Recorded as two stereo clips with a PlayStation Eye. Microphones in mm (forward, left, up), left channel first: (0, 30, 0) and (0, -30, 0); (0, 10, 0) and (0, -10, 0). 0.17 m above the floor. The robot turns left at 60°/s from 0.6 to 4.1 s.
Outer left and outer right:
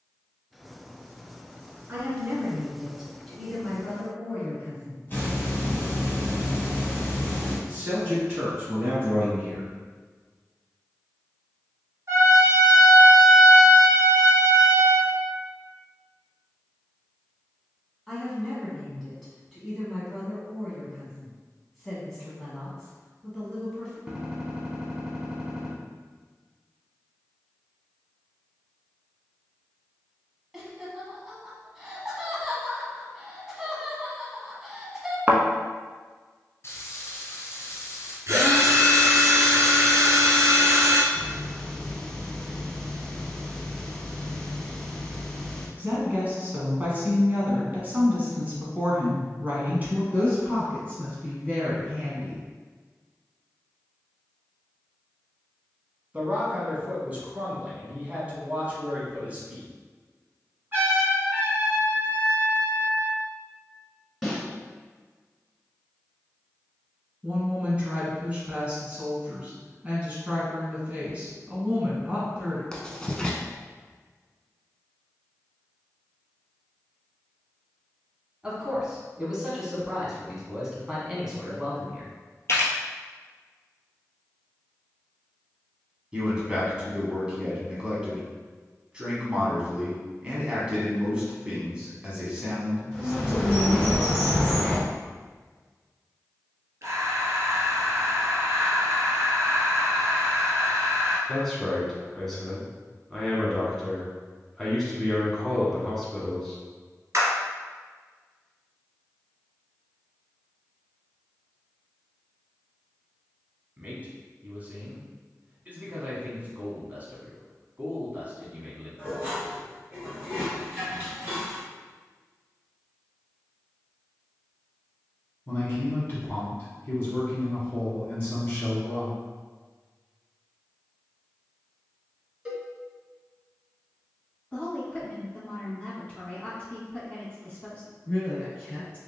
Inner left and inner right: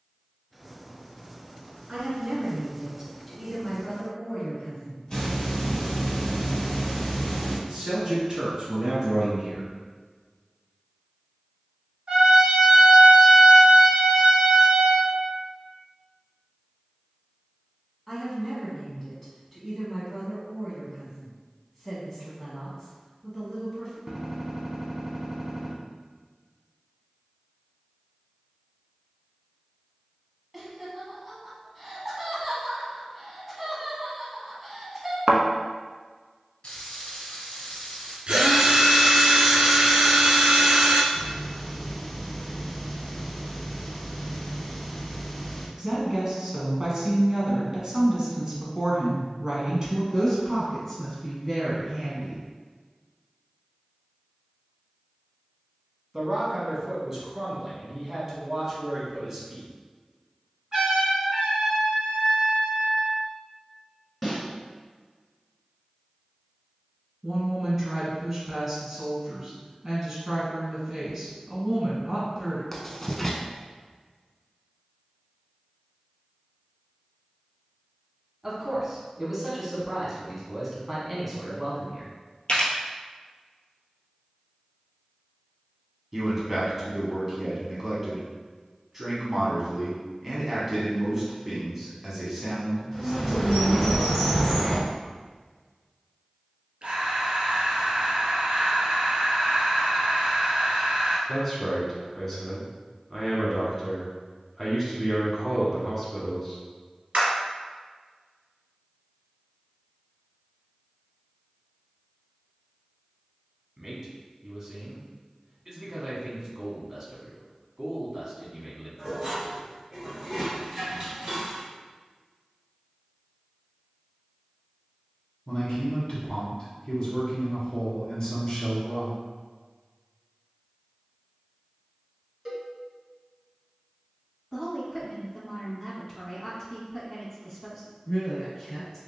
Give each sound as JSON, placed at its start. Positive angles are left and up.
{"t": 1.9, "sound": "a woman speaking", "azimuth_deg": -105, "distance_m": 2.0}
{"t": 5.1, "sound": "a hiss", "side_deg": 30, "distance_m": 1.6}
{"t": 7.7, "sound": "a man speaking", "side_deg": -25, "distance_m": 1.9}
{"t": 12.1, "sound": "a trumpet", "side_deg": -50, "distance_m": 1.6}
{"t": 18.1, "sound": "a woman speaking", "side_deg": 0, "distance_m": 1.6}
{"t": 24.1, "sound": "a gunshot", "side_deg": -10, "distance_m": 1.0}
{"t": 30.5, "sound": "laughter", "side_deg": -5, "distance_m": 1.1}
{"t": 35.3, "sound": "a thud", "side_deg": -25, "distance_m": 0.6}
{"t": 36.6, "sound": "frying", "side_deg": 45, "distance_m": 1.3}
{"t": 38.3, "sound": "a drill", "side_deg": -55, "distance_m": 0.8}
{"t": 41.1, "sound": "a hiss", "side_deg": 10, "distance_m": 0.6}
{"t": 45.8, "sound": "a woman speaking", "side_deg": -30, "distance_m": 1.2}
{"t": 50.1, "sound": "a woman speaking", "side_deg": 25, "distance_m": 1.7}
{"t": 56.1, "sound": "a man speaking", "side_deg": -25, "distance_m": 1.1}
{"t": 60.7, "sound": "a trumpet", "side_deg": -35, "distance_m": 1.8}
{"t": 64.2, "sound": "a snare drum", "side_deg": 0, "distance_m": 1.9}
{"t": 67.2, "sound": "a woman speaking", "side_deg": -20, "distance_m": 1.5}
{"t": 72.7, "sound": "writing", "side_deg": 15, "distance_m": 0.6}
{"t": 78.4, "sound": "a man speaking", "side_deg": -10, "distance_m": 1.2}
{"t": 82.5, "sound": "a camera shutter", "side_deg": 45, "distance_m": 1.0}
{"t": 86.1, "sound": "a man speaking", "side_deg": -15, "distance_m": 1.1}
{"t": 92.9, "sound": "a bird", "side_deg": 15, "distance_m": 1.8}
{"t": 96.8, "sound": "breathing", "side_deg": -55, "distance_m": 0.8}
{"t": 101.3, "sound": "a man speaking", "side_deg": 5, "distance_m": 1.3}
{"t": 107.1, "sound": "a clap", "side_deg": -55, "distance_m": 1.5}
{"t": 113.8, "sound": "a man speaking", "side_deg": -30, "distance_m": 1.1}
{"t": 119.0, "sound": "dishes clattering", "side_deg": -20, "distance_m": 1.7}
{"t": 125.5, "sound": "a man speaking", "side_deg": 25, "distance_m": 1.3}
{"t": 132.4, "sound": "a cowbell", "side_deg": -15, "distance_m": 1.3}
{"t": 134.5, "sound": "a woman speaking", "side_deg": 20, "distance_m": 1.3}
{"t": 138.1, "sound": "a man speaking", "side_deg": 20, "distance_m": 1.9}